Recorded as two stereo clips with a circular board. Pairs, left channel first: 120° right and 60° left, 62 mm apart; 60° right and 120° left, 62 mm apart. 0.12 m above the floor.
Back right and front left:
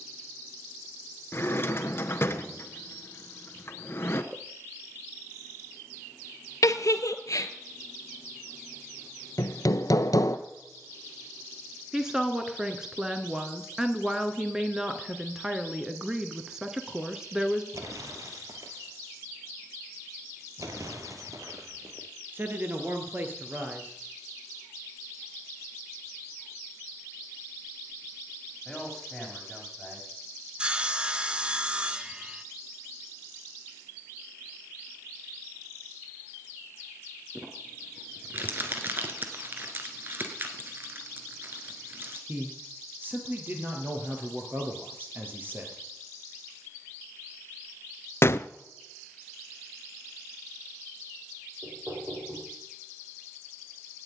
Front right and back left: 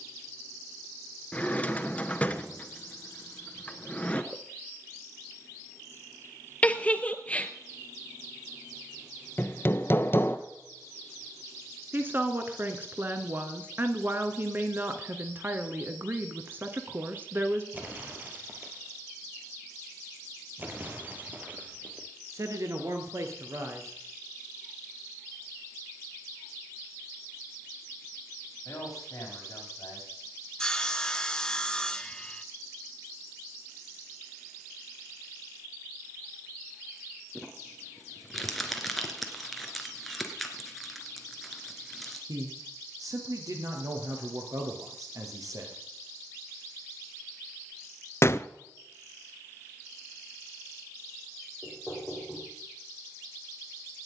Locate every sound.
1.3 s a drawer: 115° right, 0.9 m
4.3 s a pop: 60° right, 0.6 m
6.6 s a giggle: 125° right, 0.9 m
9.4 s hammering: 110° right, 0.9 m
11.9 s a woman speaking: 130° left, 1.4 m
17.7 s an explosion: 60° left, 1.8 m
22.3 s a man speaking: 105° left, 2.0 m
28.6 s a man speaking: 30° right, 8 m
30.6 s sawing: 5° left, 0.9 m
37.4 s crumpling: 30° left, 1.9 m
42.3 s a man speaking: 115° left, 3.5 m
48.2 s a gunshot: 90° right, 0.5 m
51.6 s knocking: 20° left, 4 m